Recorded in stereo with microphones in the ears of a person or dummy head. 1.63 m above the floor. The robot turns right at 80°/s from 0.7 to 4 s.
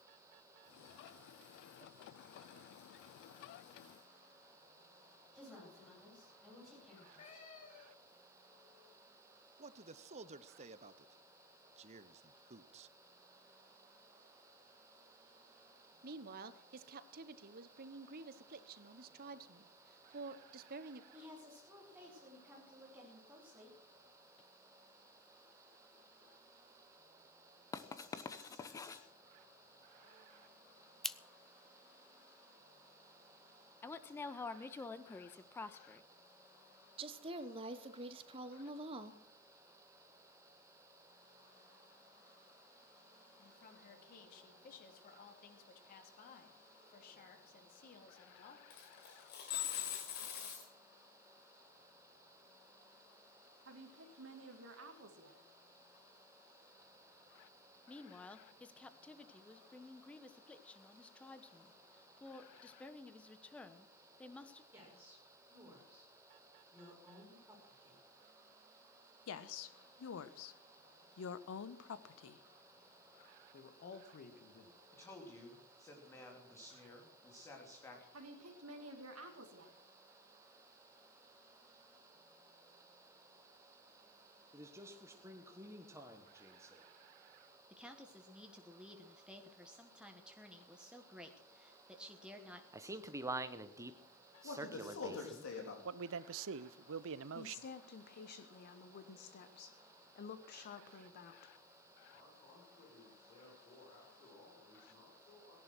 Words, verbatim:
What do the soldiers say about it? Jeers and hoots. Meanwhile, his captivity was bringing grievous affliction on his tribesmen, for, despairing of... He has a strong face when you come to look at him closely. I want to know how our mutual inquiries have prospered. Just there lies the greatest problem of all. And from her cave she fishes for all things which pass by, for sharks and seals and all. Have you picked many of your apples yet? Meanwhile, his captivity was bringing grievous affliction on his tribesmen, for, despairing of his return, they must have... Yes, yours. Your own property. Yes, yours. Your own property. They were all three convinced. I told you, said the man with the sneer, with satisfaction. Have you picked many of your apples yet? It is just for spring cleaning time, Jane said. The Countess's need to believe in the faith of her sometime attorney was so great that she dared not... I seem to be lying in a deep, what circular basin. What we then perceive will be an emotion. He stamped impatiently on the wooden steps and looked sharply about.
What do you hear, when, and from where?
5.3 s a woman speaking: 5° left (ahead or behind), 9 m
6.9 s a cat meowing: 40° left (ahead or behind), 3.5 m
9.6 s a man speaking: 40° right (ahead or behind), 0.8 m
16.0 s a woman speaking: 55° right (ahead or behind), 1.0 m
21.1 s a woman speaking: centre (ahead or behind), 4 m
27.7 s writing: 20° left (ahead or behind), 0.7 m
31.0 s scissors: centre (ahead or behind), 0.6 m
33.8 s a woman speaking: 10° left (ahead or behind), 1.0 m
37.0 s a woman speaking: 35° right (ahead or behind), 1.0 m
43.4 s a woman speaking: 50° left (ahead or behind), 2.5 m
48.7 s a dropped coin: 50° left (ahead or behind), 2 m
53.6 s a woman speaking: 65° right (ahead or behind), 2.0 m
57.9 s a woman speaking: 5° left (ahead or behind), 1.2 m
64.7 s a woman speaking: 5° right (ahead or behind), 6 m
69.3 s a woman speaking: 80° left, 1.2 m
73.5 s a man speaking: 50° left (ahead or behind), 1.9 m
74.9 s a man speaking: 20° left (ahead or behind), 3 m
78.1 s a woman speaking: 75° right (ahead or behind), 2 m
84.5 s a man speaking: 20° right (ahead or behind), 1.3 m
87.7 s a woman speaking: 10° right (ahead or behind), 1.2 m
92.7 s a man speaking: 10° right (ahead or behind), 0.8 m
94.4 s a man speaking: 80° left, 3 m
95.8 s a man speaking: 80° right, 0.6 m
97.3 s a woman speaking: 55° left (ahead or behind), 1.2 m
102.1 s a man speaking: 35° left (ahead or behind), 5 m